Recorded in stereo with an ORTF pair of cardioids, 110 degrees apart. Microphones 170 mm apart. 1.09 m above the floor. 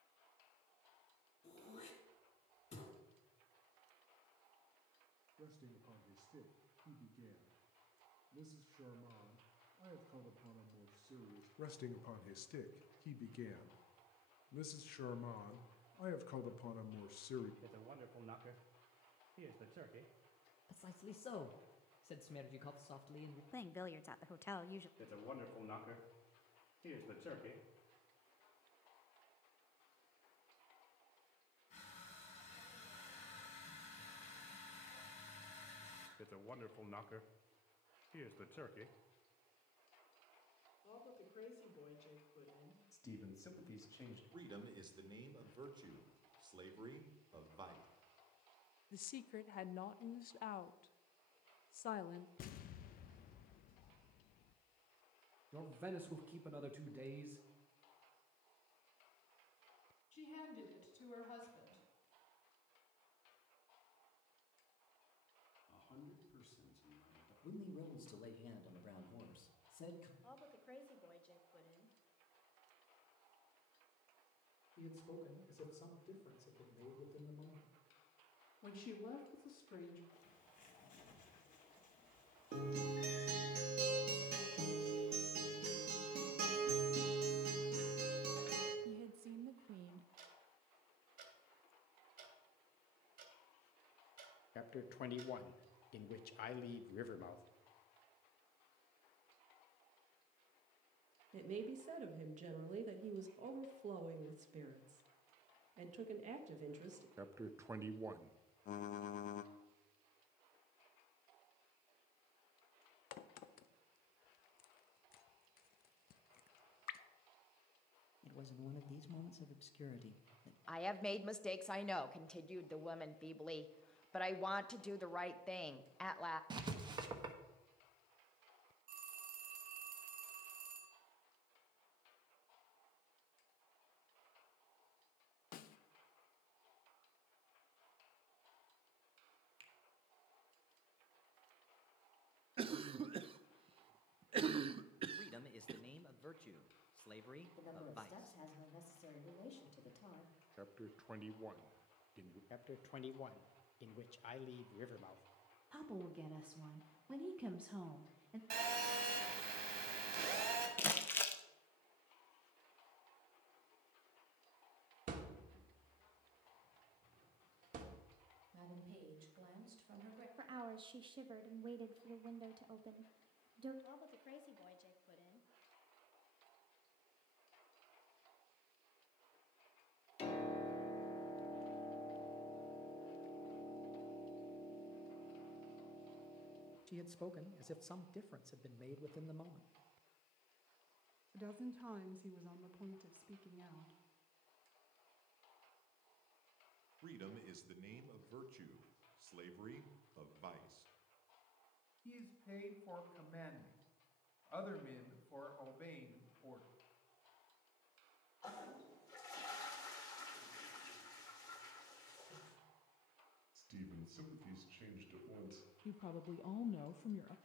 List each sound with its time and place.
1.4 s throat clearing: 40° left, 3 m
5.4 s a man speaking: 30° right, 1.2 m
11.6 s a man speaking: 70° left, 0.8 m
17.6 s a man speaking: 45° right, 0.8 m
20.7 s a man speaking: 40° left, 0.8 m
23.5 s a woman speaking: 15° left, 0.5 m
25.0 s a man speaking: 45° left, 1.9 m
31.7 s crushing: 45° left, 3 m
36.2 s a man speaking: 10° left, 0.7 m
40.8 s a woman speaking: 40° left, 3 m
42.9 s a man speaking: 20° left, 1.9 m
44.3 s a man speaking: 25° right, 1.4 m
48.9 s a woman speaking: 60° left, 0.5 m
52.4 s an explosion: 60° left, 0.6 m
55.5 s a man speaking: 10° right, 0.9 m
60.1 s a woman speaking: 45° left, 3 m
65.7 s a man speaking: 40° left, 2.5 m
67.4 s a man speaking: 55° left, 1.8 m
70.2 s a woman speaking: 10° left, 1.5 m
74.8 s a man speaking: 40° left, 2.5 m
78.6 s a woman speaking: 60° left, 2.5 m
80.1 s a bird: 50° left, 1.8 m
82.5 s a guitar: 65° right, 1.7 m
88.8 s a woman speaking: 70° right, 0.7 m
90.2 s ticking: 60° right, 2 m
94.5 s a man speaking: 65° left, 1.0 m
101.3 s a woman speaking: 45° right, 1.1 m
107.2 s a man speaking: 15° right, 0.7 m
108.7 s typing on a keyboard: 50° left, 0.6 m
113.1 s a crack: 60° left, 0.6 m
118.2 s a man speaking: 40° left, 0.9 m
120.7 s a woman speaking: 5° left, 0.7 m
126.5 s writing: 25° right, 1.1 m
128.9 s a phone ringing: 60° right, 2 m
135.5 s a snare drum: 60° left, 0.6 m
139.6 s a finger snap: 30° right, 1.1 m
142.6 s a cough: 35° right, 0.6 m
145.2 s a man speaking: 5° left, 0.8 m
147.6 s a woman speaking: 40° left, 1.8 m
150.6 s a man speaking: 5° right, 0.7 m
152.5 s a man speaking: 40° left, 0.8 m
155.7 s a woman speaking: 5° right, 0.9 m
158.5 s a phone buzzing: 65° right, 2.5 m
160.8 s crumpling: 10° left, 0.8 m
165.1 s a thud: 55° right, 1.3 m
168.5 s a woman speaking: 60° right, 2 m
170.4 s a woman speaking: 30° right, 1.2 m
173.8 s a woman speaking: 50° left, 1.1 m
180.2 s a piano: 35° left, 1.8 m
186.9 s a man speaking: 5° left, 0.7 m
191.3 s a woman speaking: 10° right, 1.0 m
197.0 s a man speaking: 60° right, 1.0 m
202.1 s a man speaking: 10° left, 1.7 m
208.4 s a toilet flushing: 20° left, 1.7 m
213.6 s a man speaking: 60° right, 2 m
215.8 s a woman speaking: 45° left, 0.6 m